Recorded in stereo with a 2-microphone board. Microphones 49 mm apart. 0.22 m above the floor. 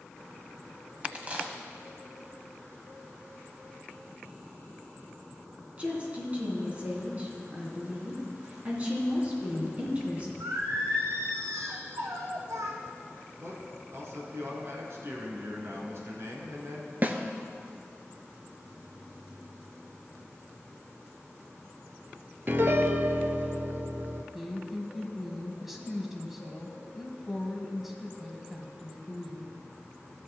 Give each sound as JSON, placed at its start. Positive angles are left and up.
{"t": 1.0, "sound": "a crack", "side_deg": -30, "distance_m": 1.4}
{"t": 5.8, "sound": "a woman speaking", "side_deg": -25, "distance_m": 2.5}
{"t": 10.4, "sound": "singing", "side_deg": -85, "distance_m": 1.7}
{"t": 13.4, "sound": "a man speaking", "side_deg": -65, "distance_m": 2.5}
{"t": 17.0, "sound": "a snare drum", "side_deg": -40, "distance_m": 0.9}
{"t": 22.5, "sound": "a piano", "side_deg": -45, "distance_m": 0.6}
{"t": 24.3, "sound": "a woman speaking", "side_deg": -5, "distance_m": 1.5}